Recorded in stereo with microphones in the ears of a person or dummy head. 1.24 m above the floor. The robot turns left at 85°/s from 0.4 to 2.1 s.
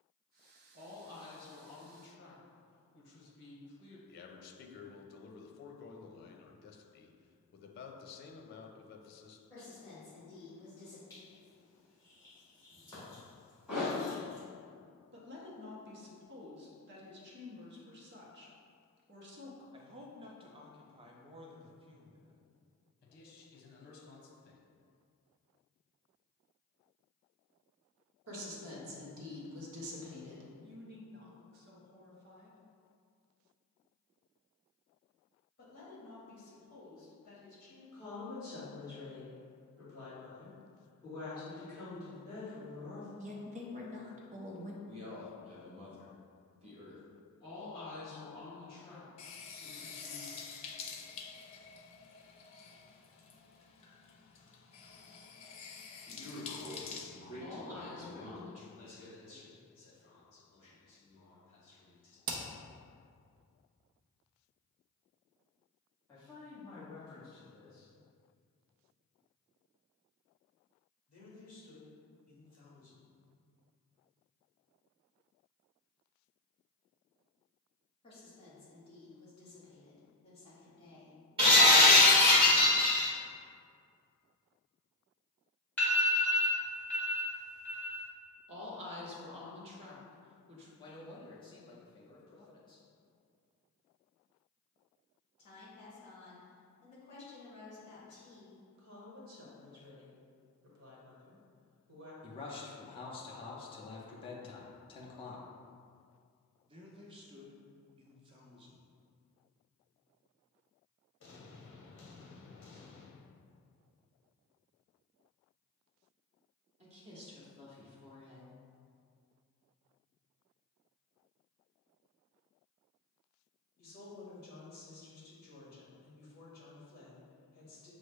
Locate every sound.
0.7 s a woman speaking: 140° right, 1.1 m; by 4.0 s 105° left, 1.1 m
4.1 s a man speaking: 50° left (ahead or behind), 0.6 m
9.5 s a woman speaking: 20° left (ahead or behind), 1.8 m
11.1 s crushing: 25° left (ahead or behind), 1.7 m
13.7 s a thud: 5° left (ahead or behind), 1.7 m
15.1 s a woman speaking: 60° right (ahead or behind), 0.8 m
19.7 s a man speaking: 20° right (ahead or behind), 0.5 m
23.0 s a man speaking: 35° left (ahead or behind), 0.8 m
28.3 s a woman speaking: 85° right, 1.1 m
30.6 s a woman speaking: 45° right (ahead or behind), 0.6 m
35.6 s a woman speaking: 55° left (ahead or behind), 1.5 m
37.9 s a woman speaking: 25° left (ahead or behind), 1.6 m
43.2 s a woman speaking: 30° right (ahead or behind), 0.5 m
44.8 s a man speaking: 40° right (ahead or behind), 1.1 m
47.4 s a woman speaking: 35° left (ahead or behind), 1.8 m
49.2 s a running tap: 30° left (ahead or behind), 0.6 m
56.1 s a man speaking: 30° left (ahead or behind), 1.7 m
57.4 s a woman speaking: 40° right (ahead or behind), 1.1 m
58.8 s a man speaking: 50° left (ahead or behind), 1.9 m
62.3 s hammering: 60° right (ahead or behind), 0.5 m
66.1 s a man speaking: 25° left (ahead or behind), 1.0 m
71.1 s a man speaking: 45° left (ahead or behind), 1.5 m
78.0 s a woman speaking: 35° left (ahead or behind), 1.4 m
81.4 s breaking glass: 20° right (ahead or behind), 1.0 m
85.8 s an alarm: 15° left (ahead or behind), 1.4 m
88.5 s a woman speaking: 40° right (ahead or behind), 1.1 m
90.8 s a man speaking: 30° left (ahead or behind), 0.8 m
95.4 s a woman speaking: 40° left (ahead or behind), 1.5 m
98.8 s a woman speaking: 70° right (ahead or behind), 1.3 m
102.2 s a man speaking: 25° left (ahead or behind), 0.6 m
106.7 s a man speaking: 35° right (ahead or behind), 0.8 m
111.2 s an explosion: 65° left (ahead or behind), 1.1 m
116.8 s a woman speaking: 35° right (ahead or behind), 1.0 m
123.8 s a woman speaking: 55° left (ahead or behind), 1.4 m